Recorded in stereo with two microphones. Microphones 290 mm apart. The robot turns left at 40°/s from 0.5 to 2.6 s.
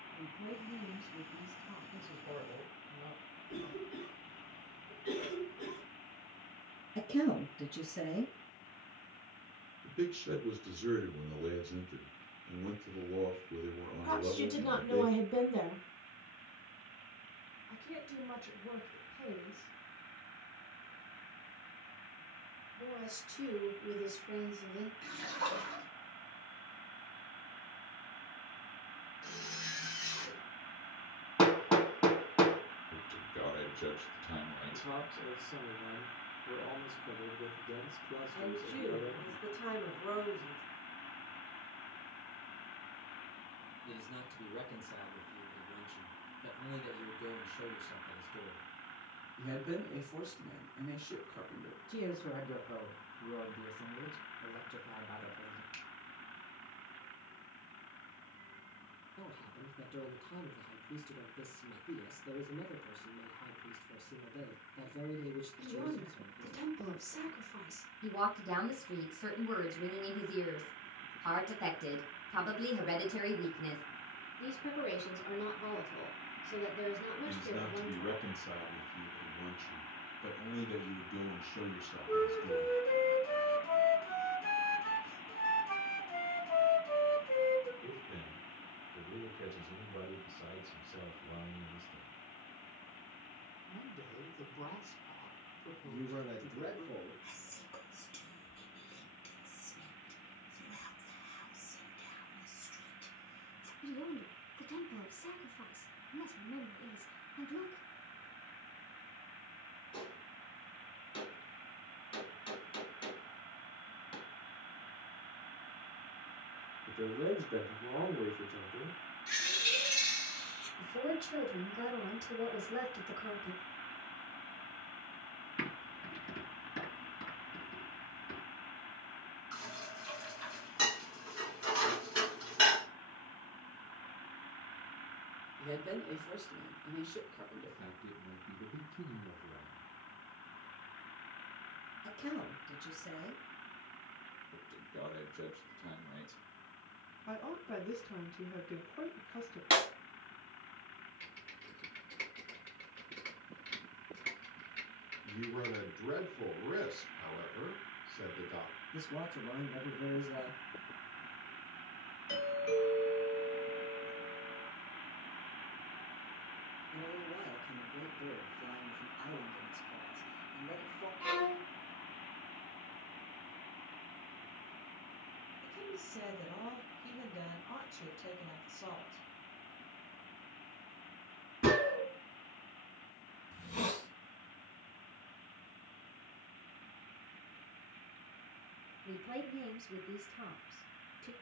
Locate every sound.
0.1 s a woman speaking: 20° left (ahead or behind), 1.2 m; by 1.8 s centre (ahead or behind), 1.2 m
1.9 s a man speaking: 20° right (ahead or behind), 1.4 m; by 3.2 s 40° right (ahead or behind), 1.4 m
3.5 s a cough: 25° left (ahead or behind), 1.4 m
7.0 s a woman speaking: 15° left (ahead or behind), 1.9 m
9.8 s a man speaking: 35° right (ahead or behind), 1.9 m
14.0 s a woman speaking: 20° left (ahead or behind), 1.1 m
17.7 s a woman speaking: 10° right (ahead or behind), 1.1 m
22.8 s a woman speaking: 25° left (ahead or behind), 1.2 m
25.0 s a splash: 40° right (ahead or behind), 0.9 m
29.2 s a zipper: 50° left (ahead or behind), 0.6 m
31.4 s hammering: 5° left (ahead or behind), 1.0 m
32.9 s a man speaking: 30° right (ahead or behind), 2.5 m
34.7 s a man speaking: 15° right (ahead or behind), 1.6 m
38.4 s a woman speaking: 10° left (ahead or behind), 1.5 m
43.9 s a man speaking: 20° left (ahead or behind), 1.8 m
49.4 s a man speaking: 15° right (ahead or behind), 2 m
51.9 s a man speaking: 15° left (ahead or behind), 1.2 m
55.7 s a finger snap: 45° right (ahead or behind), 1.1 m
59.2 s a man speaking: 20° left (ahead or behind), 1.0 m
65.6 s a woman speaking: 20° right (ahead or behind), 1.5 m
68.0 s a woman speaking: 15° right (ahead or behind), 1.4 m
74.4 s a woman speaking: 25° left (ahead or behind), 1.1 m
77.2 s a man speaking: 20° left (ahead or behind), 1.8 m
82.1 s a flute: 35° left (ahead or behind), 0.7 m
87.8 s a man speaking: 25° left (ahead or behind), 1.6 m
93.7 s a woman speaking: 25° left (ahead or behind), 1.1 m
95.8 s a man speaking: 40° right (ahead or behind), 2 m
97.2 s whispering: 20° left (ahead or behind), 1.0 m
103.8 s a woman speaking: 5° left (ahead or behind), 1.1 m
109.9 s a gunshot: 15° left (ahead or behind), 0.9 m
116.9 s a man speaking: 10° right (ahead or behind), 1.8 m
119.3 s a bird: 40° right (ahead or behind), 2 m
120.8 s a woman speaking: 25° right (ahead or behind), 1.6 m
125.6 s typing on a keyboard: 15° left (ahead or behind), 1.9 m
129.5 s dishes clattering: 50° right (ahead or behind), 1.3 m
135.6 s a man speaking: 15° right (ahead or behind), 1.9 m
137.6 s a man speaking: 35° right (ahead or behind), 1.6 m
142.0 s a woman speaking: 30° right (ahead or behind), 1.8 m
144.5 s a man speaking: 5° right (ahead or behind), 1.6 m
147.3 s a woman speaking: 5° left (ahead or behind), 2.5 m
149.7 s breaking glass: 15° right (ahead or behind), 1.0 m
151.2 s typing on a keyboard: 5° left (ahead or behind), 1.9 m
155.2 s a man speaking: 20° right (ahead or behind), 2 m
158.9 s a man speaking: 5° right (ahead or behind), 1.5 m
162.3 s a doorbell: 15° left (ahead or behind), 1.8 m
166.9 s a man speaking: 30° right (ahead or behind), 2 m
171.2 s a violin: 5° right (ahead or behind), 1.0 m
175.6 s a woman speaking: 10° left (ahead or behind), 1.7 m
181.6 s a gunshot: 30° right (ahead or behind), 2.5 m
183.5 s a hiss: 25° left (ahead or behind), 0.5 m
189.1 s a woman speaking: 25° right (ahead or behind), 1.1 m